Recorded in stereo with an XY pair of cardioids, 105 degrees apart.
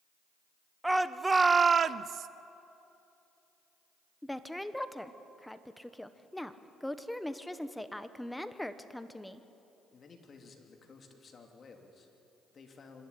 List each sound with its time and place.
0.8 s a shout: 10° right, 0.9 m; by 2.3 s 65° right, 0.6 m
4.2 s a woman speaking: 5° left, 1.1 m
9.9 s a man speaking: 40° left, 3 m